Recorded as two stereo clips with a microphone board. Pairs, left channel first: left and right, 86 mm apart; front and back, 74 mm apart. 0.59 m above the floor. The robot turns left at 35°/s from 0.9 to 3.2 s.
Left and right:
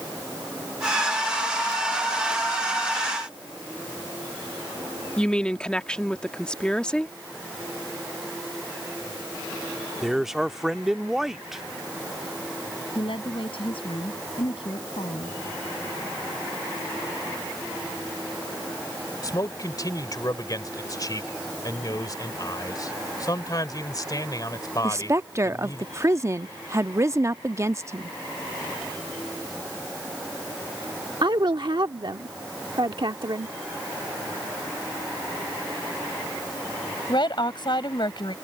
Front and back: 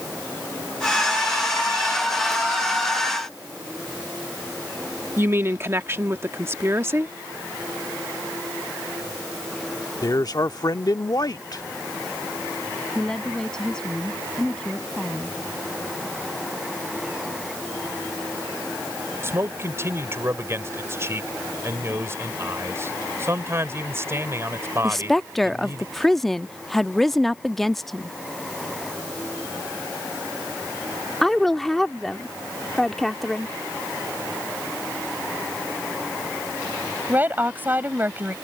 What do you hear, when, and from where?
5.2 s a woman speaking: 165° left
10.0 s a man speaking: 5° right
12.9 s a woman speaking: 85° left
19.2 s a man speaking: 130° left
24.8 s a woman speaking: 85° right
31.2 s a woman speaking: 85° right
37.1 s a woman speaking: 120° left